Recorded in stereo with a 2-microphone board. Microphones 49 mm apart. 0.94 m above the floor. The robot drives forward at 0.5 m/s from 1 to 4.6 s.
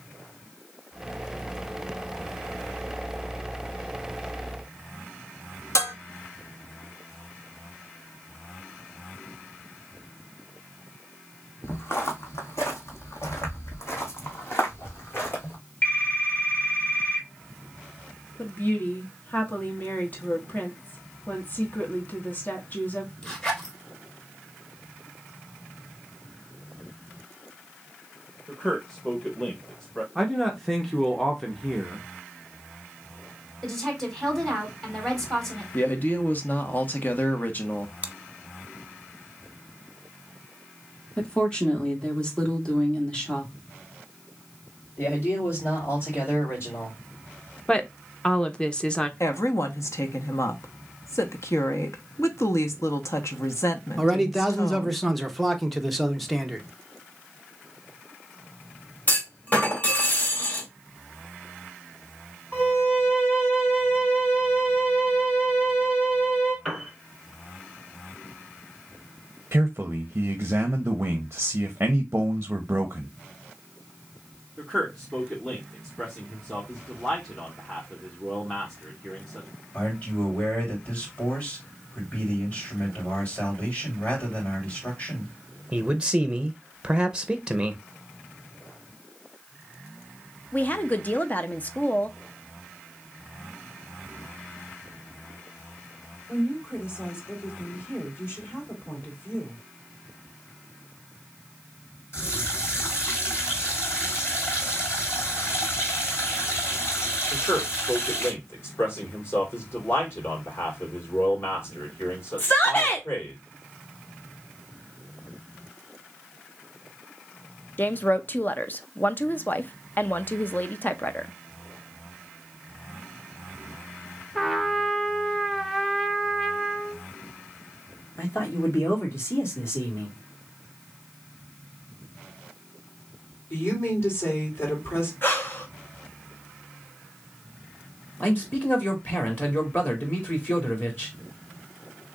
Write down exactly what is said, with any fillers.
But Beauty, happily married to her prince, went secretly to the statues of Kirk spoke at length, expressing, I do not think you will often hear. The detective held it out, and the red spots in it. The idea was not altogether original. But fortunately, there was little doing in the shop. The idea was not altogether original. But all of this is on... Everyone has taken him up, said the curate, with the least little touch of resentment. Already thousands tone. of her sons are flocking to the Southern Standard. Carefully, he examined the wing to see if any bones were broken. Sir Kurt spoke at length, expressing himself as delighted on behalf of his royal master at hearing such... Aren't you aware that this force would be the instrument of our salvation rather than our destruction? He would see me, perhaps speak to me. We had a good deal about him in school. When you criticize everything you hear, you should have a point of view. The Turk spoke at length, expressing himself as delighted on behalf of his royal master at hearing such high praise. James wrote two letters, one to his wife and one to his lady typewriter. I thought you would be over to see us this evening. Do you mean to say that a present... I'm speaking of your parent and your brother, Dmitri Fyodorovich.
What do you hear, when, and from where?
5.8 s dishes clattering: 70° left (ahead or behind), 1.4 m
11.6 s footsteps: 55° left (ahead or behind), 2 m; by 15.6 s 50° left (ahead or behind), 2.5 m
15.8 s a phone ringing: 45° left (ahead or behind), 2 m
18.4 s a woman speaking: 35° left (ahead or behind), 1.5 m
23.2 s a zipper: 25° left (ahead or behind), 3 m
28.5 s a man speaking: 15° left (ahead or behind), 0.9 m
30.1 s a man speaking: 5° left (ahead or behind), 0.8 m
33.6 s a woman speaking: 5° left (ahead or behind), 3 m
35.7 s a man speaking: 35° left (ahead or behind), 1.1 m
38.0 s chewing: 30° right (ahead or behind), 0.5 m
41.2 s a woman speaking: 20° left (ahead or behind), 2.0 m
45.0 s a man speaking: 50° left (ahead or behind), 3 m
47.7 s a woman speaking: 20° left (ahead or behind), 0.7 m
49.2 s a woman speaking: 70° left (ahead or behind), 1.0 m
54.0 s a man speaking: centre (ahead or behind), 1.0 m
59.1 s a clunk: 35° left (ahead or behind), 2 m
62.5 s a violin: 55° left (ahead or behind), 3.5 m
66.7 s a piano: 10° right (ahead or behind), 2.5 m
69.5 s a man speaking: 40° right (ahead or behind), 0.8 m
74.6 s a man speaking: 5° left (ahead or behind), 1.9 m
79.7 s a man speaking: 20° left (ahead or behind), 2.5 m
85.7 s a man speaking: 20° right (ahead or behind), 0.6 m
90.5 s a woman speaking: 30° left (ahead or behind), 0.7 m
96.3 s a woman speaking: 60° left (ahead or behind), 3.5 m
102.1 s a running tap: 55° left (ahead or behind), 3.5 m
107.3 s a man speaking: 55° left (ahead or behind), 3 m
112.4 s a shout: 40° left (ahead or behind), 0.7 m
117.8 s a woman speaking: 40° left (ahead or behind), 0.6 m
124.3 s a trumpet: 5° left (ahead or behind), 0.7 m
128.2 s a man speaking: 55° left (ahead or behind), 2.5 m
133.5 s a woman speaking: 50° left (ahead or behind), 3.5 m
135.2 s breathing: 40° left (ahead or behind), 1.1 m
138.2 s a man speaking: 40° left (ahead or behind), 2.5 m